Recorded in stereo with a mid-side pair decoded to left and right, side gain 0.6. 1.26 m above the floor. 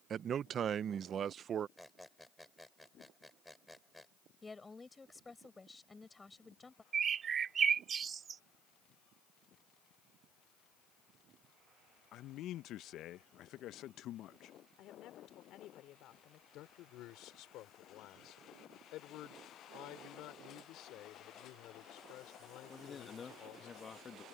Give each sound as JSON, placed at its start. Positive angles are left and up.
{"t": 0.1, "sound": "a man speaking", "azimuth_deg": -40}
{"t": 1.8, "sound": "a squeak", "azimuth_deg": 5}
{"t": 4.4, "sound": "a woman speaking", "azimuth_deg": 20}
{"t": 6.9, "sound": "a bird", "azimuth_deg": -35}
{"t": 12.1, "sound": "a man speaking", "azimuth_deg": 60}
{"t": 14.8, "sound": "a woman speaking", "azimuth_deg": 60}
{"t": 16.5, "sound": "a man speaking", "azimuth_deg": 65}
{"t": 22.7, "sound": "a man speaking", "azimuth_deg": 35}